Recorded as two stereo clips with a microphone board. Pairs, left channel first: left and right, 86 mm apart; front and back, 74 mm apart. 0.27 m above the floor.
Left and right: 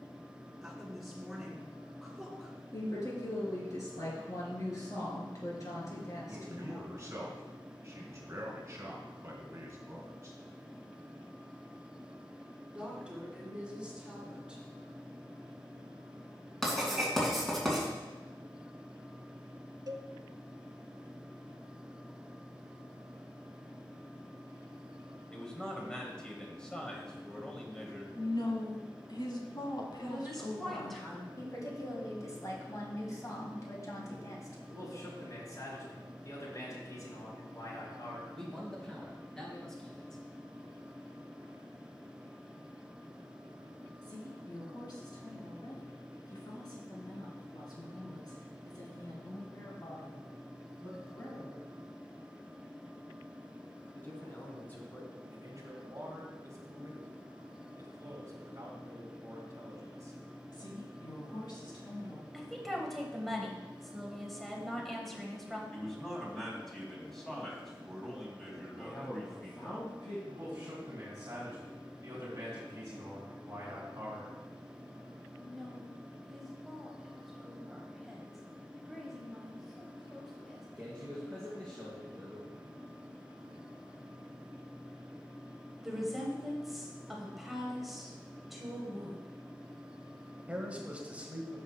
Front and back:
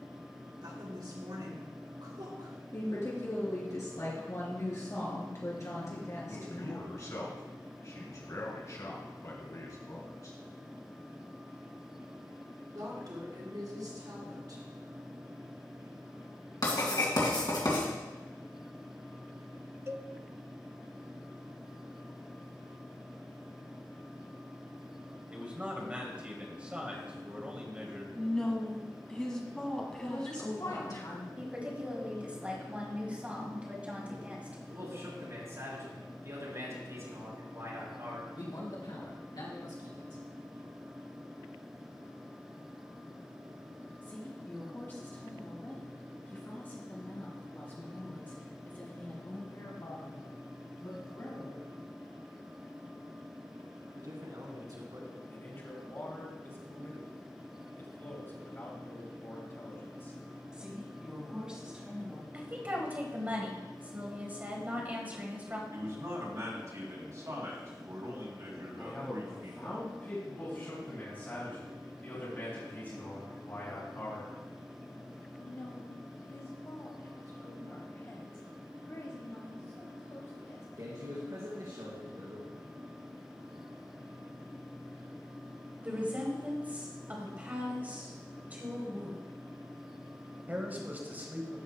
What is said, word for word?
Got them this morning. Cook. We particularly dislike one new song to a jaunty dance to. The viewer herself, she was rarely shocked by the Bay's buttons. Doctor and Missus Talbot. It was not a manatee of any size, for it only measured... No, his ball petals is quite tiny. We particularly dislike one new song to a jaunty dance to. The wolf shook the band savagely. The other bands were pacing along in wide-eyed horror. We won the power. Now we must keep it. See, your horse is turning away. He frosted them out while some moments as if they had only their bottom. But forever. The different elements are what the nature of water is fluid. It flows without will or intelligence. See, your horse is turning away. I think I will take the money, Sylvia said, not answering his brother. It was not a manatee of any size, for it only measured about three feet. How big wolf shook the man savagely. The other bands were pacing along with wide-eyed horror. No, his ball passed over our heads, grazing on us so closely as. Yet he was presently shown in the room. The resemblance of a palace to a wood. Harris was to sleep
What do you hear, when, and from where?
0.6 s a woman speaking: 175° right, 3 m
2.7 s a woman speaking: 45° left, 3.5 m
6.3 s a man speaking: 35° right, 2.5 m
12.7 s a woman speaking: 165° right, 2 m
16.6 s writing: 5° left, 3 m
19.9 s a cowbell: 125° right, 0.6 m
25.3 s a man speaking: 150° left, 1.5 m
28.1 s a woman speaking: 75° left, 1.6 m
30.0 s a woman speaking: 5° left, 2.5 m
31.4 s a woman speaking: 115° left, 1.8 m
34.7 s a man speaking: 135° left, 3.5 m
38.3 s a man speaking: 5° left, 3.5 m
44.0 s a woman speaking: 60° left, 3 m
49.5 s a man speaking: 35° left, 1.6 m
54.0 s a man speaking: 155° left, 2 m
55.3 s a man speaking: 55° right, 2 m
60.5 s a woman speaking: 100° left, 3 m
62.3 s a woman speaking: 175° left, 1.5 m
65.7 s a man speaking: 175° left, 2 m
68.8 s a man speaking: 60° left, 3.5 m
70.3 s a man speaking: 45° right, 2 m
75.4 s a woman speaking: straight ahead, 1.1 m
80.8 s a man speaking: 170° left, 2.5 m
85.8 s a woman speaking: 175° right, 1.2 m
90.5 s a man speaking: 145° right, 1.2 m